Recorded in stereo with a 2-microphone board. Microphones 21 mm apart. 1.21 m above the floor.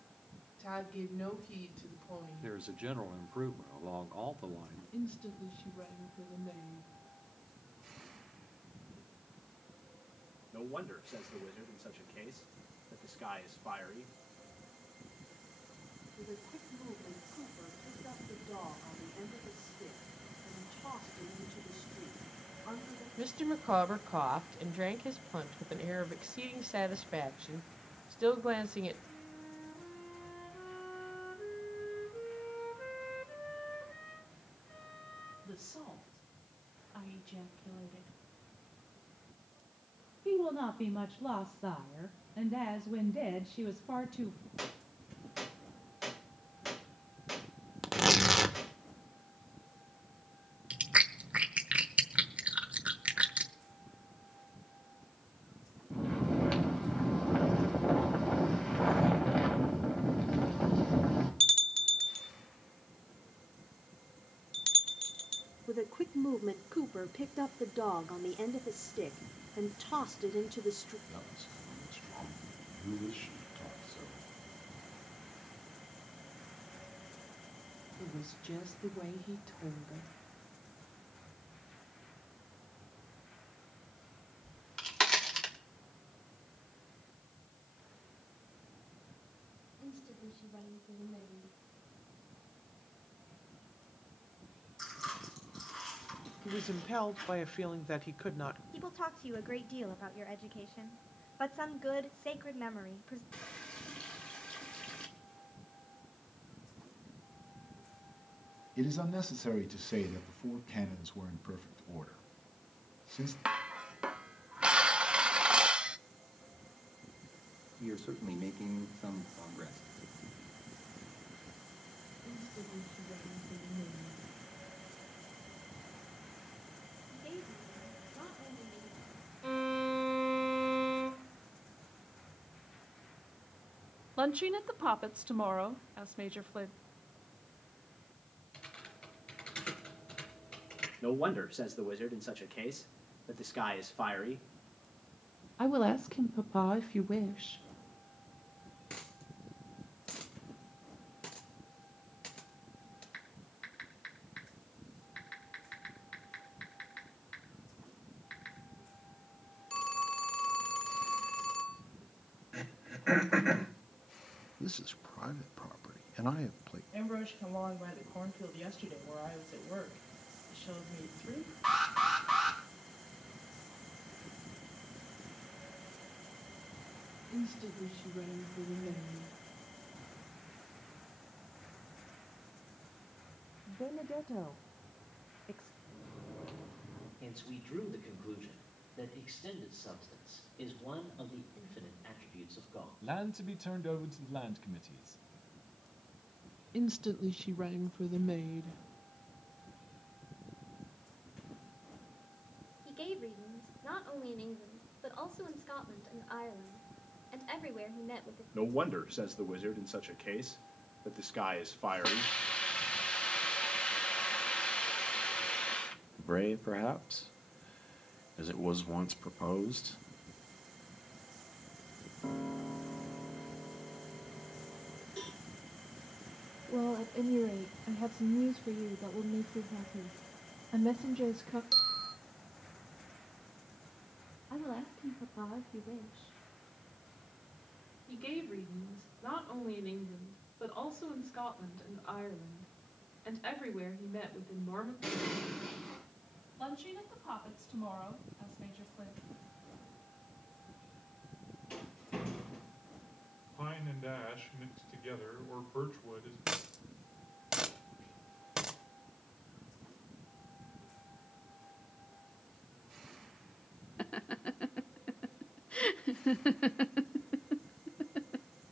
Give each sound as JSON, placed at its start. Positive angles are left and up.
{"t": 0.6, "sound": "a woman speaking", "side_deg": 80, "distance_m": 4.5}
{"t": 2.4, "sound": "a man speaking", "side_deg": -60, "distance_m": 1.0}
{"t": 4.9, "sound": "a woman speaking", "side_deg": 65, "distance_m": 1.6}
{"t": 10.5, "sound": "a man speaking", "side_deg": 5, "distance_m": 2.5}
{"t": 16.2, "sound": "a woman speaking", "side_deg": 60, "distance_m": 5.5}
{"t": 23.2, "sound": "a woman speaking", "side_deg": -40, "distance_m": 0.7}
{"t": 29.1, "sound": "a flute", "side_deg": 75, "distance_m": 5.5}
{"t": 35.4, "sound": "a woman speaking", "side_deg": 35, "distance_m": 6.0}
{"t": 40.2, "sound": "a woman speaking", "side_deg": 10, "distance_m": 1.5}
{"t": 44.6, "sound": "a gunshot", "side_deg": -5, "distance_m": 2.0}
{"t": 47.8, "sound": "tearing paper", "side_deg": -10, "distance_m": 0.9}
{"t": 50.7, "sound": "chewing", "side_deg": -85, "distance_m": 1.0}
{"t": 55.9, "sound": "snoring", "side_deg": 40, "distance_m": 2.5}
{"t": 61.4, "sound": "a bell", "side_deg": 40, "distance_m": 1.0}
{"t": 65.7, "sound": "a woman speaking", "side_deg": 5, "distance_m": 0.6}
{"t": 71.1, "sound": "a man speaking", "side_deg": 60, "distance_m": 3.5}
{"t": 78.0, "sound": "a woman speaking", "side_deg": 50, "distance_m": 2.0}
{"t": 84.4, "sound": "a crack", "side_deg": 35, "distance_m": 2.5}
{"t": 89.8, "sound": "a woman speaking", "side_deg": 50, "distance_m": 9.0}
{"t": 94.8, "sound": "chewing", "side_deg": 20, "distance_m": 9.5}
{"t": 96.5, "sound": "a woman speaking", "side_deg": 45, "distance_m": 0.8}
{"t": 98.7, "sound": "a woman speaking", "side_deg": 45, "distance_m": 1.0}
{"t": 103.3, "sound": "a running tap", "side_deg": 65, "distance_m": 1.9}
{"t": 108.8, "sound": "a man speaking", "side_deg": 40, "distance_m": 1.4}
{"t": 113.5, "sound": "dishes clattering", "side_deg": -55, "distance_m": 0.5}
{"t": 117.8, "sound": "a man speaking", "side_deg": -20, "distance_m": 2.0}
{"t": 122.2, "sound": "a woman speaking", "side_deg": 75, "distance_m": 4.0}
{"t": 127.1, "sound": "a woman speaking", "side_deg": 85, "distance_m": 4.0}
{"t": 129.4, "sound": "a violin", "side_deg": -5, "distance_m": 1.8}
{"t": 134.2, "sound": "a woman speaking", "side_deg": -75, "distance_m": 0.6}
{"t": 138.5, "sound": "typing on a keyboard", "side_deg": 55, "distance_m": 4.0}
{"t": 141.0, "sound": "a man speaking", "side_deg": 0, "distance_m": 2.5}
{"t": 145.6, "sound": "a woman speaking", "side_deg": 35, "distance_m": 0.7}
{"t": 148.9, "sound": "a dropped coin", "side_deg": 50, "distance_m": 2.5}
{"t": 153.1, "sound": "typing on a keyboard", "side_deg": 65, "distance_m": 3.5}
{"t": 159.7, "sound": "a phone ringing", "side_deg": 35, "distance_m": 0.9}
{"t": 162.5, "sound": "throat clearing", "side_deg": 0, "distance_m": 3.0}
{"t": 164.6, "sound": "a man speaking", "side_deg": 50, "distance_m": 0.5}
{"t": 166.9, "sound": "a woman speaking", "side_deg": 35, "distance_m": 6.5}
{"t": 171.6, "sound": "an alarm", "side_deg": 15, "distance_m": 4.0}
{"t": 177.3, "sound": "a woman speaking", "side_deg": 50, "distance_m": 5.5}
{"t": 183.7, "sound": "a woman speaking", "side_deg": 50, "distance_m": 0.7}
{"t": 185.9, "sound": "snoring", "side_deg": 40, "distance_m": 4.0}
{"t": 187.2, "sound": "a man speaking", "side_deg": 75, "distance_m": 5.5}
{"t": 193.0, "sound": "a man speaking", "side_deg": 0, "distance_m": 0.8}
{"t": 196.7, "sound": "a woman speaking", "side_deg": -30, "distance_m": 0.6}
{"t": 202.8, "sound": "a woman speaking", "side_deg": 60, "distance_m": 1.8}
{"t": 208.5, "sound": "a man speaking", "side_deg": -35, "distance_m": 1.6}
{"t": 212.0, "sound": "a hiss", "side_deg": 70, "distance_m": 1.2}
{"t": 216.2, "sound": "a man speaking", "side_deg": 75, "distance_m": 0.8}
{"t": 222.2, "sound": "a piano", "side_deg": 55, "distance_m": 2.0}
{"t": 225.2, "sound": "a cowbell", "side_deg": 40, "distance_m": 3.5}
{"t": 226.7, "sound": "a woman speaking", "side_deg": -25, "distance_m": 0.9}
{"t": 231.7, "sound": "a bell", "side_deg": -5, "distance_m": 0.9}
{"t": 234.5, "sound": "a woman speaking", "side_deg": 75, "distance_m": 1.7}
{"t": 238.1, "sound": "a woman speaking", "side_deg": 85, "distance_m": 4.0}
{"t": 245.0, "sound": "an explosion", "side_deg": 45, "distance_m": 9.5}
{"t": 246.6, "sound": "a woman speaking", "side_deg": 45, "distance_m": 7.0}
{"t": 251.7, "sound": "a rattle", "side_deg": 55, "distance_m": 10.0}
{"t": 253.5, "sound": "a man speaking", "side_deg": 80, "distance_m": 5.0}
{"t": 256.5, "sound": "a dropped coin", "side_deg": -30, "distance_m": 1.4}
{"t": 258.0, "sound": "whispering", "side_deg": 40, "distance_m": 7.0}
{"t": 264.0, "sound": "laughter", "side_deg": 65, "distance_m": 0.5}